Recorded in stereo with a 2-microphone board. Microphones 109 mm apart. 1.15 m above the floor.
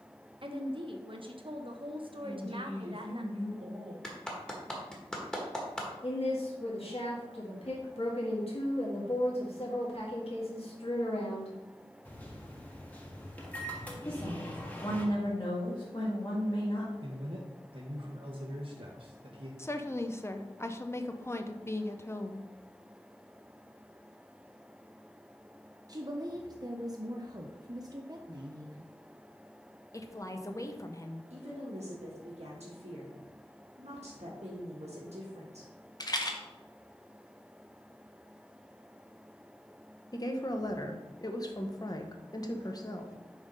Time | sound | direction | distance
0.4 | a woman speaking | 55° right (ahead or behind) | 0.9 m
2.2 | a woman speaking | 60° right (ahead or behind) | 2.5 m
4.0 | a clap | 5° left (ahead or behind) | 1.4 m
6.0 | a woman speaking | 65° left (ahead or behind) | 1.7 m
12.1 | a microwave | 15° left (ahead or behind) | 1.3 m
14.1 | a woman speaking | 45° left (ahead or behind) | 2 m
17.0 | a man speaking | 60° right (ahead or behind) | 0.8 m
19.6 | a woman speaking | 25° left (ahead or behind) | 0.5 m
25.9 | a woman speaking | 35° right (ahead or behind) | 0.5 m
29.9 | a woman speaking | 30° left (ahead or behind) | 0.7 m
31.3 | a woman speaking | 80° right | 1.5 m
36.0 | a rattle | 35° left (ahead or behind) | 0.9 m
40.1 | a woman speaking | 35° left (ahead or behind) | 0.9 m